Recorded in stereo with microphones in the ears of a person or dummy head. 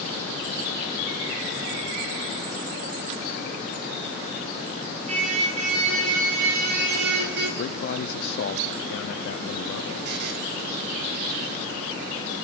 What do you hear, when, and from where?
5.1 s a car horn: 40° right (ahead or behind), 4.5 m; by 7.5 s 60° right (ahead or behind), 4.5 m
7.6 s a man speaking: 60° left (ahead or behind), 0.9 m
10.1 s a buzzer: 60° right (ahead or behind), 2.5 m